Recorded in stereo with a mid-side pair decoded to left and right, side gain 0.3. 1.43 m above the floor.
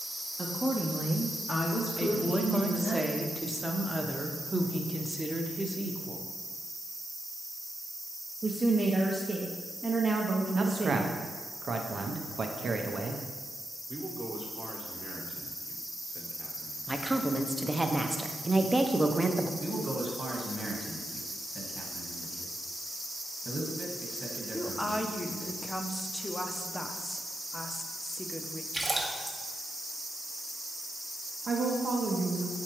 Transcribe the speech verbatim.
Accordingly, I was put if one might say to some other whom he considered his equal. We soon made our escape, and are now both in the city. Now scrap, cried Blount, quite carried away. We will go as far as Meryton, said Captain. My compliments to the headmaster, and I beg he will grant them. We will go as far as Meryton, said Captain Elizabeth accepted their Who are you that comes to us thus? Asked Sigurd Ring. I will follow you.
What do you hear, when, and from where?
0.4 s a woman speaking: 30° right, 0.7 m; by 3.0 s 75° left, 1.4 m
2.0 s a woman speaking: 10° right, 0.7 m
8.4 s a woman speaking: 35° right, 0.6 m
10.5 s a man speaking: 55° right, 0.6 m
13.9 s a man speaking: 35° right, 1.1 m
16.9 s a woman speaking: 20° right, 0.6 m
19.6 s a man speaking: 35° right, 1.5 m
24.5 s a woman speaking: 25° left, 0.6 m
28.7 s a splash: 20° right, 1.2 m
31.5 s a woman speaking: 65° right, 0.7 m